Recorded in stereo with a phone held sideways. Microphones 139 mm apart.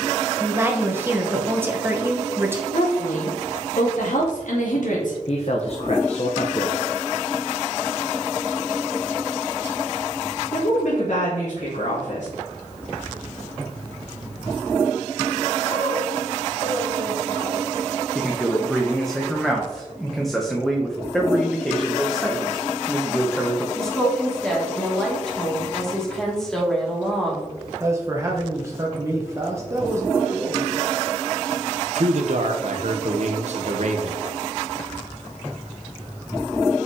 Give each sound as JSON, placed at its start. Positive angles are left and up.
{"t": 0.4, "sound": "a woman speaking", "side_deg": -15, "distance_m": 1.3}
{"t": 2.7, "sound": "a woman speaking", "side_deg": 75, "distance_m": 2.5}
{"t": 5.3, "sound": "a man speaking", "side_deg": 50, "distance_m": 0.9}
{"t": 10.5, "sound": "a woman speaking", "side_deg": 65, "distance_m": 2.5}
{"t": 15.6, "sound": "a woman speaking", "side_deg": 45, "distance_m": 3.0}
{"t": 18.1, "sound": "a man speaking", "side_deg": 0, "distance_m": 1.0}
{"t": 23.8, "sound": "a woman speaking", "side_deg": 5, "distance_m": 2.0}
{"t": 27.8, "sound": "a man speaking", "side_deg": -20, "distance_m": 1.1}
{"t": 31.9, "sound": "a man speaking", "side_deg": -60, "distance_m": 1.0}